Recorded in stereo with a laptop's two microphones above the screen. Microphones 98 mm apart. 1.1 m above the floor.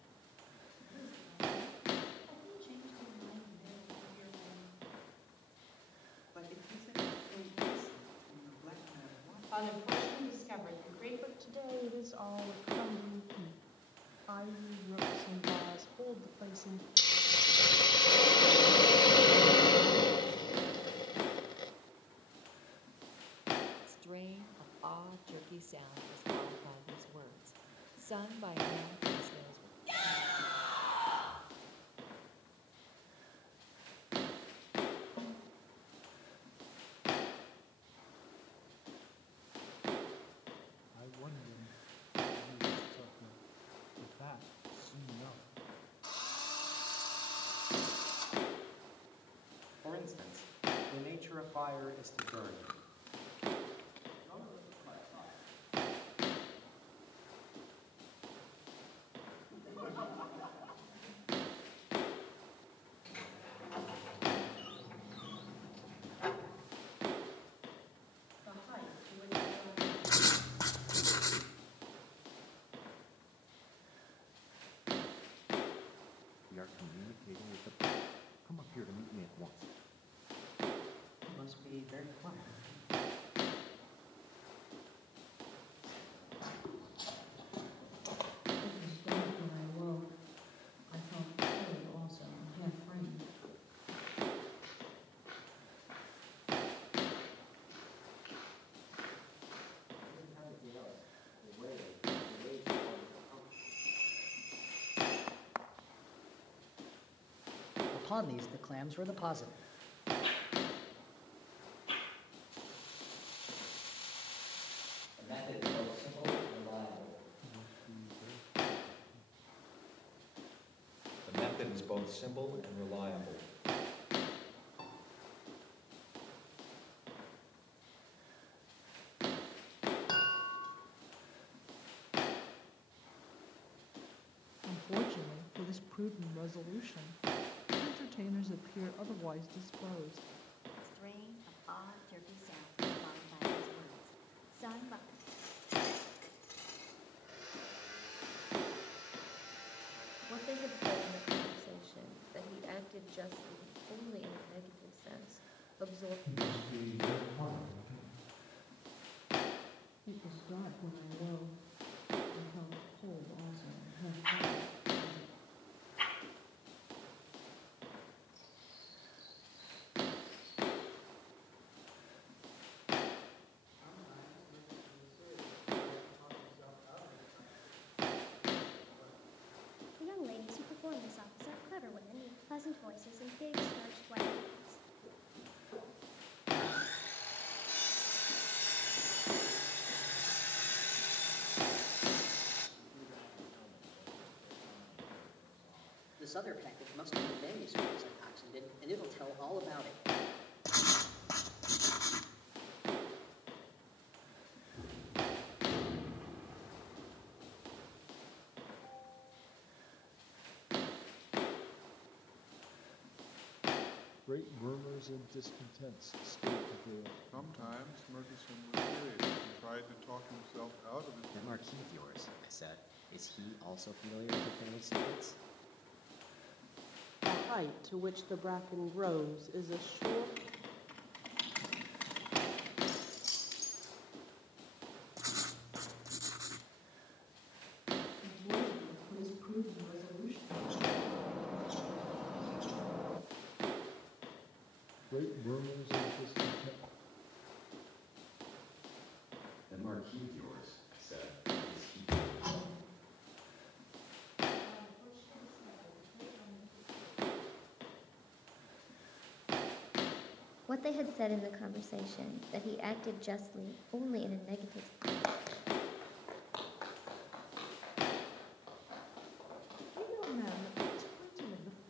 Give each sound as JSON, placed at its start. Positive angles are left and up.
{"t": 0.8, "sound": "a woman speaking", "side_deg": 15, "distance_m": 7.0}
{"t": 6.3, "sound": "a man speaking", "side_deg": 25, "distance_m": 2.5}
{"t": 9.5, "sound": "a woman speaking", "side_deg": 10, "distance_m": 3.0}
{"t": 11.2, "sound": "a woman speaking", "side_deg": -45, "distance_m": 0.9}
{"t": 17.0, "sound": "a hiss", "side_deg": 50, "distance_m": 0.5}
{"t": 23.9, "sound": "a woman speaking", "side_deg": -85, "distance_m": 0.7}
{"t": 29.9, "sound": "a shout", "side_deg": 70, "distance_m": 7.0}
{"t": 35.2, "sound": "a snare drum", "side_deg": 70, "distance_m": 2.0}
{"t": 40.9, "sound": "a man speaking", "side_deg": 75, "distance_m": 0.8}
{"t": 46.0, "sound": "a drill", "side_deg": 50, "distance_m": 1.8}
{"t": 49.8, "sound": "a man speaking", "side_deg": -25, "distance_m": 2.0}
{"t": 52.2, "sound": "chewing", "side_deg": 20, "distance_m": 0.8}
{"t": 54.2, "sound": "a man speaking", "side_deg": 30, "distance_m": 9.5}
{"t": 59.3, "sound": "laughter", "side_deg": 25, "distance_m": 2.5}
{"t": 63.0, "sound": "a sliding door", "side_deg": 10, "distance_m": 1.1}
{"t": 68.5, "sound": "a woman speaking", "side_deg": 15, "distance_m": 7.0}
{"t": 70.0, "sound": "writing", "side_deg": 40, "distance_m": 1.0}
{"t": 76.5, "sound": "a man speaking", "side_deg": 25, "distance_m": 0.8}
{"t": 81.3, "sound": "a man speaking", "side_deg": 0, "distance_m": 1.9}
{"t": 85.9, "sound": "footsteps", "side_deg": 45, "distance_m": 3.0}
{"t": 88.6, "sound": "a woman speaking", "side_deg": 40, "distance_m": 4.5}
{"t": 93.4, "sound": "footsteps", "side_deg": 20, "distance_m": 2.5}
{"t": 100.0, "sound": "a man speaking", "side_deg": 30, "distance_m": 9.0}
{"t": 103.5, "sound": "a bell", "side_deg": 30, "distance_m": 8.0}
{"t": 105.3, "sound": "a crack", "side_deg": -20, "distance_m": 0.6}
{"t": 107.9, "sound": "a man speaking", "side_deg": 0, "distance_m": 0.7}
{"t": 110.2, "sound": "a whoosh", "side_deg": 65, "distance_m": 5.5}
{"t": 112.5, "sound": "keys jangling", "side_deg": 65, "distance_m": 1.4}
{"t": 115.2, "sound": "a man speaking", "side_deg": 45, "distance_m": 7.0}
{"t": 117.4, "sound": "a man speaking", "side_deg": 60, "distance_m": 0.7}
{"t": 121.3, "sound": "a man speaking", "side_deg": 5, "distance_m": 1.6}
{"t": 124.8, "sound": "a piano", "side_deg": 65, "distance_m": 3.0}
{"t": 130.1, "sound": "a chime", "side_deg": 55, "distance_m": 1.8}
{"t": 134.7, "sound": "a woman speaking", "side_deg": 5, "distance_m": 0.5}
{"t": 140.8, "sound": "a woman speaking", "side_deg": 20, "distance_m": 1.9}
{"t": 145.1, "sound": "dishes clattering", "side_deg": 25, "distance_m": 2.0}
{"t": 147.2, "sound": "a blender", "side_deg": -10, "distance_m": 4.0}
{"t": 150.3, "sound": "a woman speaking", "side_deg": -10, "distance_m": 1.2}
{"t": 156.2, "sound": "a man speaking", "side_deg": 80, "distance_m": 6.5}
{"t": 160.1, "sound": "a woman speaking", "side_deg": 75, "distance_m": 1.3}
{"t": 164.2, "sound": "a whoosh", "side_deg": 10, "distance_m": 3.0}
{"t": 168.3, "sound": "cutlery clinking", "side_deg": 30, "distance_m": 4.5}
{"t": 173.8, "sound": "a man speaking", "side_deg": 55, "distance_m": 3.5}
{"t": 180.0, "sound": "a woman speaking", "side_deg": -10, "distance_m": 1.5}
{"t": 185.0, "sound": "knocking", "side_deg": 45, "distance_m": 8.0}
{"t": 186.5, "sound": "sawing", "side_deg": 20, "distance_m": 0.7}
{"t": 192.8, "sound": "a man speaking", "side_deg": 70, "distance_m": 2.0}
{"t": 196.2, "sound": "a man speaking", "side_deg": 5, "distance_m": 2.5}
{"t": 200.7, "sound": "writing", "side_deg": 35, "distance_m": 0.8}
{"t": 204.7, "sound": "a gunshot", "side_deg": -5, "distance_m": 1.1}
{"t": 208.7, "sound": "a ringtone", "side_deg": 75, "distance_m": 7.0}
{"t": 214.3, "sound": "a man speaking", "side_deg": 40, "distance_m": 0.6}
{"t": 217.3, "sound": "a man speaking", "side_deg": 5, "distance_m": 1.2}
{"t": 221.3, "sound": "a man speaking", "side_deg": 35, "distance_m": 1.0}
{"t": 227.2, "sound": "a woman speaking", "side_deg": -40, "distance_m": 0.6}
{"t": 230.4, "sound": "writing", "side_deg": 15, "distance_m": 1.3}
{"t": 232.8, "sound": "keys jangling", "side_deg": 35, "distance_m": 3.0}
{"t": 235.2, "sound": "writing", "side_deg": -35, "distance_m": 0.7}
{"t": 238.2, "sound": "a woman speaking", "side_deg": 10, "distance_m": 5.0}
{"t": 240.5, "sound": "a bird", "side_deg": -5, "distance_m": 0.7}
{"t": 245.1, "sound": "a man speaking", "side_deg": 60, "distance_m": 0.8}
{"t": 246.8, "sound": "a whoosh", "side_deg": -40, "distance_m": 0.8}
{"t": 249.7, "sound": "a man speaking", "side_deg": 35, "distance_m": 2.5}
{"t": 252.1, "sound": "hammering", "side_deg": -20, "distance_m": 3.5}
{"t": 254.7, "sound": "a woman speaking", "side_deg": 55, "distance_m": 8.0}
{"t": 260.7, "sound": "a woman speaking", "side_deg": 0, "distance_m": 0.9}
{"t": 265.0, "sound": "footsteps", "side_deg": -5, "distance_m": 2.0}
{"t": 269.9, "sound": "a woman speaking", "side_deg": 35, "distance_m": 1.5}